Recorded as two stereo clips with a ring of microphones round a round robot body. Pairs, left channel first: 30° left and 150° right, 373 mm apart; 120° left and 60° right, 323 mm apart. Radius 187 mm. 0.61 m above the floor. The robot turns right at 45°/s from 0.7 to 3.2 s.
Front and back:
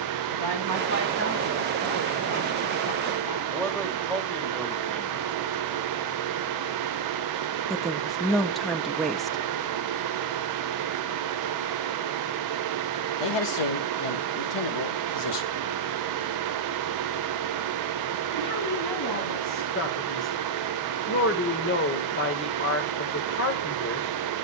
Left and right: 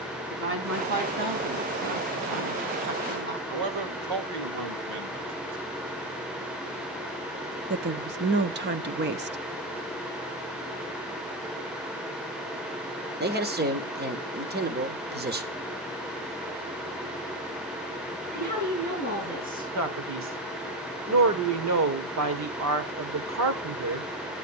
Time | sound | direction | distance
0.3 | a woman speaking | 115° right | 4.5 m
3.5 | a man speaking | 55° right | 2.5 m
7.7 | a woman speaking | 60° right | 0.9 m
13.2 | a man speaking | straight ahead | 2.0 m
18.3 | a woman speaking | 5° left | 7.5 m
19.8 | a man speaking | 25° right | 2.5 m